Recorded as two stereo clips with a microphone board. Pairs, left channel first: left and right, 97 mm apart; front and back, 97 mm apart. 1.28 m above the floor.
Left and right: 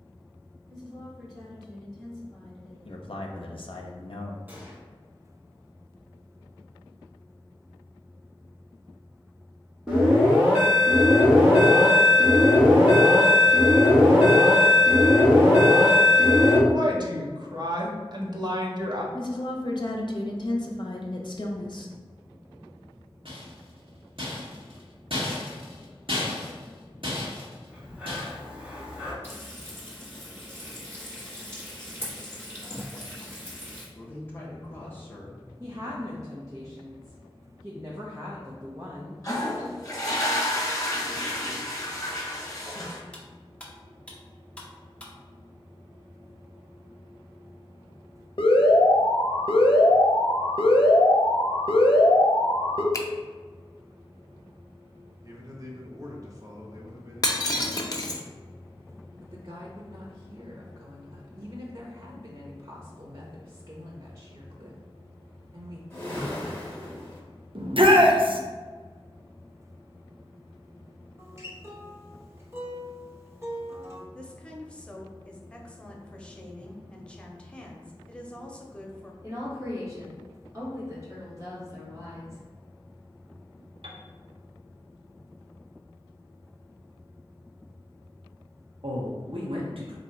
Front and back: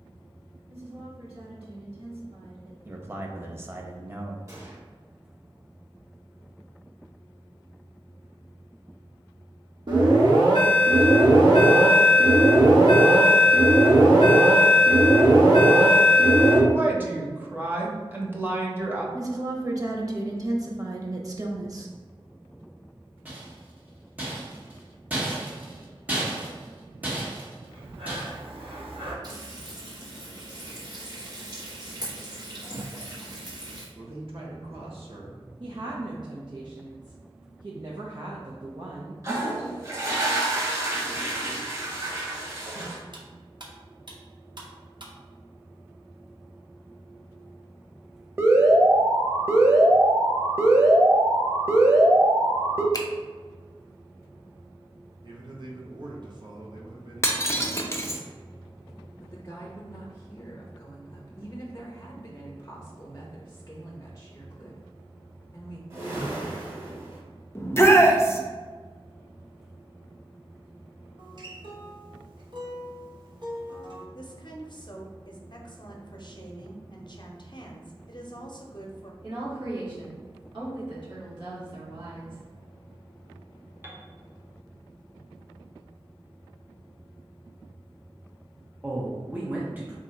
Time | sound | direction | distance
0.7 | a woman speaking | straight behind | 2.0 m
2.9 | a man speaking | 115° left | 0.7 m
4.5 | a gunshot | 150° right | 1.2 m
9.9 | an alarm | 170° right | 1.6 m
16.7 | a woman speaking | 115° right | 0.8 m
19.1 | a woman speaking | 125° left | 0.7 m
23.2 | a rattle | 110° right | 1.3 m
27.7 | breathing | 170° right | 1.1 m
29.2 | frying | 150° right | 1.9 m
34.0 | a man speaking | 160° left | 1.3 m
35.6 | a woman speaking | 145° right | 0.6 m
39.2 | a toilet flushing | 140° left | 1.6 m
43.1 | cutlery clinking | 165° left | 0.7 m
48.4 | an alarm | 115° left | 0.7 m
52.9 | a finger snap | 40° left | 0.5 m
55.2 | a man speaking | 145° right | 0.9 m
57.2 | breaking glass | 55° left | 0.5 m
59.2 | a woman speaking | 60° right | 0.6 m
65.9 | a whoosh | 145° left | 1.2 m
67.5 | a shout | 60° right | 0.6 m
71.2 | a guitar | 150° right | 0.8 m
74.2 | a woman speaking | 15° left | 0.7 m
79.2 | a woman speaking | 145° right | 1.9 m
83.8 | a piano | 115° right | 0.7 m
88.8 | a man speaking | 110° right | 0.6 m